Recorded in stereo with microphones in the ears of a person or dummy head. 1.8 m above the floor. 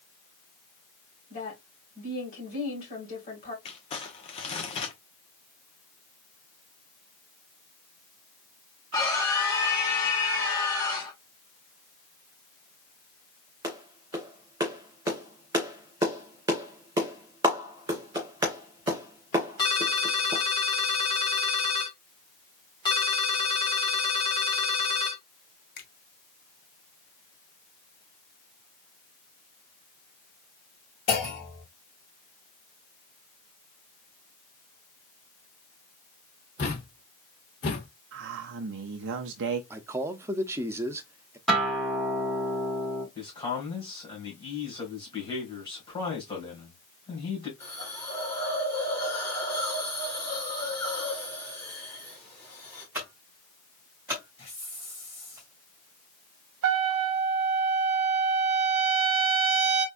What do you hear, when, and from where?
1.3 s a woman speaking: 50° left (ahead or behind), 2.5 m
3.6 s crumpling: 40° left (ahead or behind), 1.0 m
8.9 s a scream: 20° left (ahead or behind), 1.0 m
13.6 s a clap: 15° right (ahead or behind), 2 m
19.6 s a ringtone: 30° left (ahead or behind), 1.9 m
25.8 s a finger snap: 60° left (ahead or behind), 2.5 m
31.1 s a clunk: 45° left (ahead or behind), 3 m
36.6 s a thud: 50° left (ahead or behind), 1.7 m
38.1 s a man speaking: 65° right (ahead or behind), 0.5 m
39.7 s a man speaking: 20° right (ahead or behind), 0.5 m
41.5 s a guitar: 5° left (ahead or behind), 2.5 m
43.1 s a man speaking: 30° left (ahead or behind), 2.5 m
47.6 s a hiss: 20° left (ahead or behind), 3 m
53.0 s a clunk: 10° right (ahead or behind), 2.5 m
54.4 s a hiss: 40° left (ahead or behind), 3 m
56.6 s a trumpet: 65° right (ahead or behind), 0.7 m